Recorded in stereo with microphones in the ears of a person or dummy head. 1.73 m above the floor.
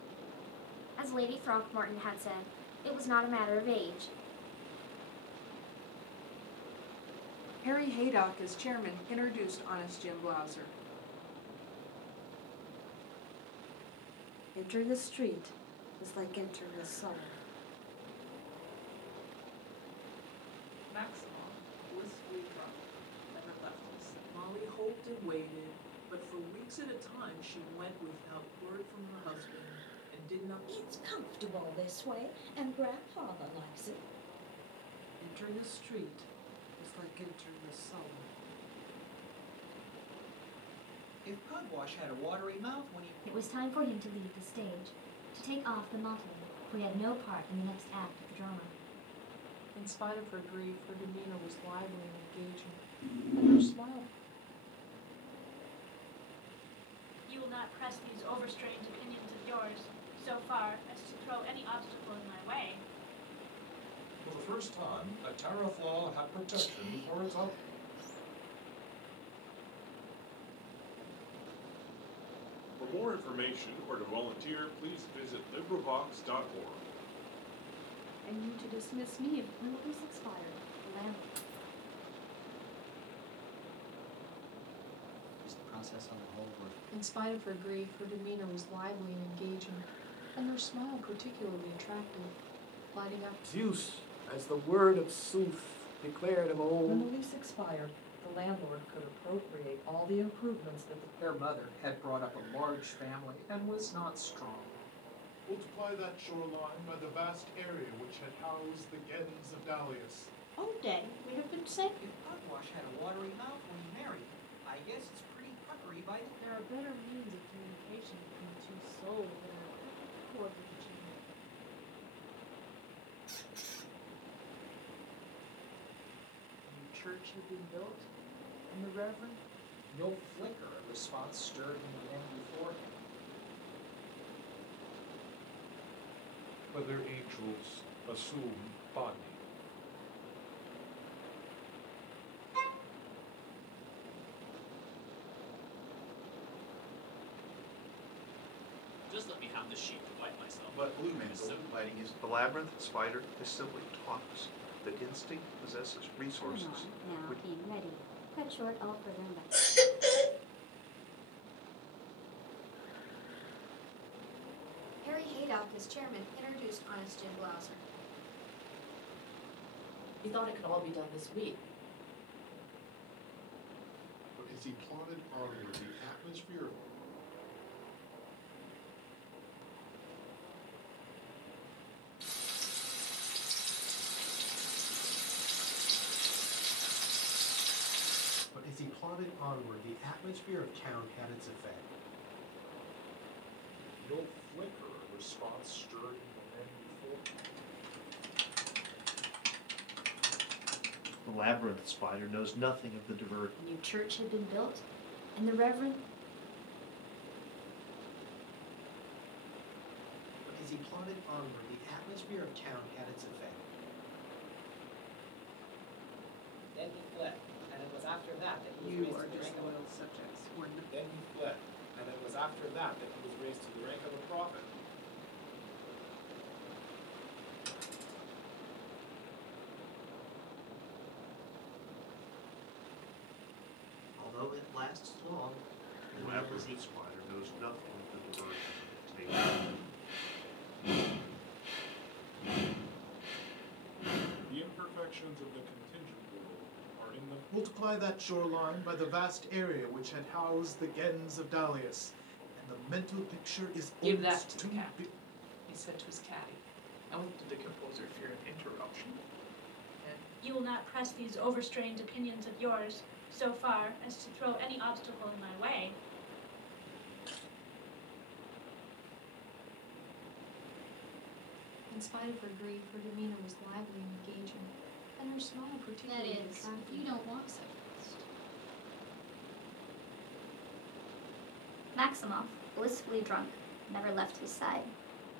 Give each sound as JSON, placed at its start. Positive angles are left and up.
{"t": 1.0, "sound": "a woman speaking", "side_deg": 65, "distance_m": 0.6}
{"t": 7.6, "sound": "a woman speaking", "side_deg": 60, "distance_m": 0.6}
{"t": 14.6, "sound": "a woman speaking", "side_deg": 40, "distance_m": 0.6}
{"t": 20.9, "sound": "a woman speaking", "side_deg": 50, "distance_m": 0.6}
{"t": 24.3, "sound": "a woman speaking", "side_deg": -60, "distance_m": 1.0}
{"t": 30.7, "sound": "a woman speaking", "side_deg": -30, "distance_m": 0.8}
{"t": 35.2, "sound": "a woman speaking", "side_deg": -60, "distance_m": 0.7}
{"t": 41.2, "sound": "a man speaking", "side_deg": -35, "distance_m": 1.3}
{"t": 43.2, "sound": "a woman speaking", "side_deg": -55, "distance_m": 1.7}
{"t": 49.8, "sound": "a woman speaking", "side_deg": 25, "distance_m": 0.5}
{"t": 53.0, "sound": "a whoosh", "side_deg": 60, "distance_m": 0.5}
{"t": 57.3, "sound": "a woman speaking", "side_deg": -60, "distance_m": 1.3}
{"t": 64.2, "sound": "a man speaking", "side_deg": -60, "distance_m": 1.5}
{"t": 66.5, "sound": "whispering", "side_deg": -35, "distance_m": 1.3}
{"t": 72.8, "sound": "a man speaking", "side_deg": 15, "distance_m": 1.0}
{"t": 78.2, "sound": "a woman speaking", "side_deg": 5, "distance_m": 1.0}
{"t": 79.6, "sound": "a woman speaking", "side_deg": -30, "distance_m": 0.9}
{"t": 81.3, "sound": "keys jangling", "side_deg": -45, "distance_m": 0.9}
{"t": 85.4, "sound": "a man speaking", "side_deg": -60, "distance_m": 1.0}
{"t": 86.9, "sound": "a woman speaking", "side_deg": -15, "distance_m": 1.0}
{"t": 93.4, "sound": "a man speaking", "side_deg": 5, "distance_m": 0.5}
{"t": 96.9, "sound": "a woman speaking", "side_deg": 40, "distance_m": 0.9}
{"t": 101.2, "sound": "a woman speaking", "side_deg": 15, "distance_m": 0.7}
{"t": 105.5, "sound": "a man speaking", "side_deg": 20, "distance_m": 1.1}
{"t": 110.6, "sound": "a woman speaking", "side_deg": 25, "distance_m": 0.7}
{"t": 112.0, "sound": "a man speaking", "side_deg": -60, "distance_m": 1.3}
{"t": 116.4, "sound": "a woman speaking", "side_deg": -70, "distance_m": 0.7}
{"t": 123.3, "sound": "a squeak", "side_deg": 25, "distance_m": 0.8}
{"t": 126.6, "sound": "a woman speaking", "side_deg": -20, "distance_m": 0.6}
{"t": 129.9, "sound": "a man speaking", "side_deg": -25, "distance_m": 0.8}
{"t": 136.7, "sound": "a man speaking", "side_deg": -15, "distance_m": 0.6}
{"t": 142.5, "sound": "a violin", "side_deg": -65, "distance_m": 1.5}
{"t": 149.0, "sound": "a man speaking", "side_deg": -40, "distance_m": 1.1}
{"t": 150.7, "sound": "a man speaking", "side_deg": -70, "distance_m": 1.1}
{"t": 152.2, "sound": "a man speaking", "side_deg": 5, "distance_m": 0.5}
{"t": 156.4, "sound": "a woman speaking", "side_deg": 25, "distance_m": 0.8}
{"t": 159.5, "sound": "a baby crying", "side_deg": 45, "distance_m": 1.2}
{"t": 165.0, "sound": "a woman speaking", "side_deg": -80, "distance_m": 1.0}
{"t": 170.2, "sound": "a woman speaking", "side_deg": 50, "distance_m": 0.9}
{"t": 174.4, "sound": "a man speaking", "side_deg": -35, "distance_m": 1.4}
{"t": 175.7, "sound": "a thud", "side_deg": -50, "distance_m": 1.6}
{"t": 182.2, "sound": "frying", "side_deg": 40, "distance_m": 1.1}
{"t": 188.5, "sound": "a man speaking", "side_deg": 45, "distance_m": 0.8}
{"t": 194.0, "sound": "a man speaking", "side_deg": -50, "distance_m": 1.2}
{"t": 197.2, "sound": "writing", "side_deg": -55, "distance_m": 1.0}
{"t": 201.3, "sound": "a man speaking", "side_deg": 50, "distance_m": 0.9}
{"t": 203.6, "sound": "a woman speaking", "side_deg": -60, "distance_m": 0.8}
{"t": 210.5, "sound": "a man speaking", "side_deg": -40, "distance_m": 1.5}
{"t": 216.8, "sound": "a man speaking", "side_deg": -40, "distance_m": 1.4}
{"t": 218.8, "sound": "a woman speaking", "side_deg": 55, "distance_m": 0.5}
{"t": 220.9, "sound": "a man speaking", "side_deg": -55, "distance_m": 1.2}
{"t": 227.7, "sound": "a dropped coin", "side_deg": -45, "distance_m": 1.7}
{"t": 234.2, "sound": "a man speaking", "side_deg": -60, "distance_m": 1.6}
{"t": 236.1, "sound": "a man speaking", "side_deg": -45, "distance_m": 0.6}
{"t": 238.3, "sound": "breathing", "side_deg": 40, "distance_m": 0.6}
{"t": 244.5, "sound": "a man speaking", "side_deg": -40, "distance_m": 1.0}
{"t": 247.5, "sound": "a man speaking", "side_deg": -85, "distance_m": 0.7}
{"t": 254.0, "sound": "a woman speaking", "side_deg": -25, "distance_m": 1.0}
{"t": 257.4, "sound": "a man speaking", "side_deg": -50, "distance_m": 1.3}
{"t": 260.4, "sound": "a woman speaking", "side_deg": -60, "distance_m": 1.5}
{"t": 267.3, "sound": "a camera shutter", "side_deg": 30, "distance_m": 1.0}
{"t": 271.9, "sound": "a woman speaking", "side_deg": -45, "distance_m": 1.3}
{"t": 276.1, "sound": "a woman speaking", "side_deg": -55, "distance_m": 1.7}
{"t": 281.9, "sound": "a woman speaking", "side_deg": -80, "distance_m": 0.9}